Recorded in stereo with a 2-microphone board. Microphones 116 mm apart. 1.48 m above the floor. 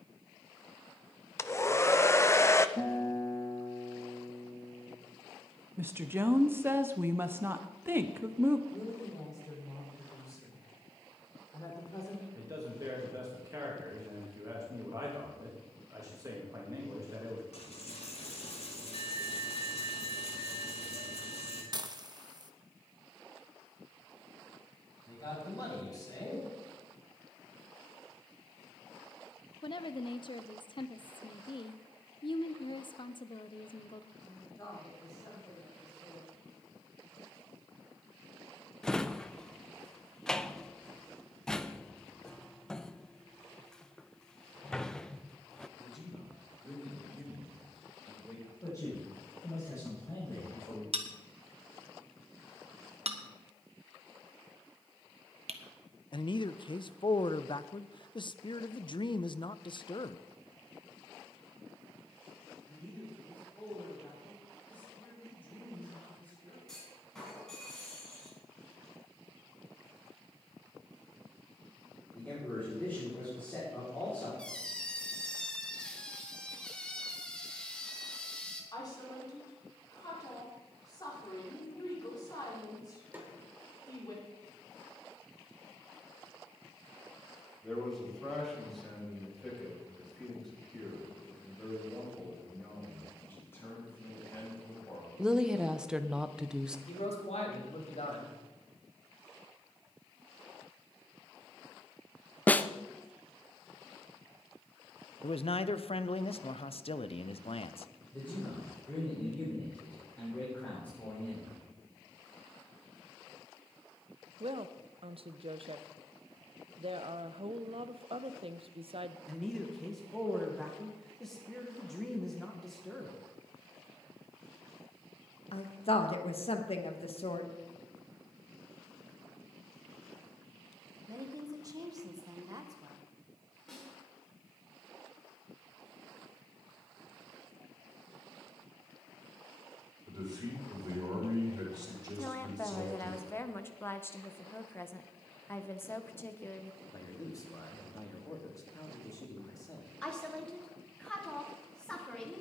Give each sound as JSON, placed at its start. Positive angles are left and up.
{"t": 1.4, "sound": "a hair dryer", "side_deg": 25, "distance_m": 0.6}
{"t": 2.8, "sound": "a guitar", "side_deg": 20, "distance_m": 1.5}
{"t": 5.8, "sound": "a woman speaking", "side_deg": -20, "distance_m": 0.7}
{"t": 8.7, "sound": "a woman speaking", "side_deg": 30, "distance_m": 4.0}
{"t": 12.3, "sound": "a man speaking", "side_deg": -30, "distance_m": 2.0}
{"t": 17.5, "sound": "a dropped coin", "side_deg": 75, "distance_m": 3.0}
{"t": 21.7, "sound": "dishes clattering", "side_deg": -40, "distance_m": 0.8}
{"t": 25.1, "sound": "a man speaking", "side_deg": 35, "distance_m": 7.0}
{"t": 29.6, "sound": "a woman speaking", "side_deg": 50, "distance_m": 0.7}
{"t": 34.2, "sound": "a woman speaking", "side_deg": 35, "distance_m": 7.5}
{"t": 38.8, "sound": "a drawer", "side_deg": 5, "distance_m": 0.6}
{"t": 45.8, "sound": "a man speaking", "side_deg": 0, "distance_m": 5.0}
{"t": 48.6, "sound": "a man speaking", "side_deg": 30, "distance_m": 6.5}
{"t": 50.9, "sound": "a bell", "side_deg": -75, "distance_m": 1.2}
{"t": 56.1, "sound": "a man speaking", "side_deg": 50, "distance_m": 0.5}
{"t": 62.6, "sound": "a man speaking", "side_deg": 20, "distance_m": 8.5}
{"t": 66.7, "sound": "a clunk", "side_deg": 5, "distance_m": 6.5}
{"t": 72.1, "sound": "a man speaking", "side_deg": 20, "distance_m": 5.5}
{"t": 74.4, "sound": "a squeak", "side_deg": 10, "distance_m": 1.8}
{"t": 78.7, "sound": "a woman speaking", "side_deg": 35, "distance_m": 4.5}
{"t": 83.1, "sound": "a snare drum", "side_deg": -20, "distance_m": 3.0}
{"t": 87.6, "sound": "a man speaking", "side_deg": 5, "distance_m": 6.0}
{"t": 93.2, "sound": "a man speaking", "side_deg": 20, "distance_m": 7.5}
{"t": 95.2, "sound": "a woman speaking", "side_deg": -5, "distance_m": 0.9}
{"t": 96.9, "sound": "a man speaking", "side_deg": 80, "distance_m": 3.0}
{"t": 102.5, "sound": "a snare drum", "side_deg": 15, "distance_m": 0.5}
{"t": 105.2, "sound": "a man speaking", "side_deg": 65, "distance_m": 0.7}
{"t": 108.1, "sound": "a man speaking", "side_deg": 15, "distance_m": 4.0}
{"t": 114.4, "sound": "a woman speaking", "side_deg": -60, "distance_m": 0.7}
{"t": 119.3, "sound": "a man speaking", "side_deg": 5, "distance_m": 1.6}
{"t": 125.5, "sound": "a woman speaking", "side_deg": 65, "distance_m": 1.2}
{"t": 131.1, "sound": "a woman speaking", "side_deg": -35, "distance_m": 1.6}
{"t": 133.7, "sound": "a snare drum", "side_deg": 5, "distance_m": 5.0}
{"t": 140.1, "sound": "a man speaking", "side_deg": -40, "distance_m": 6.0}
{"t": 142.2, "sound": "a woman speaking", "side_deg": 20, "distance_m": 1.0}
{"t": 146.9, "sound": "a man speaking", "side_deg": 30, "distance_m": 2.5}
{"t": 150.0, "sound": "a woman speaking", "side_deg": 10, "distance_m": 2.5}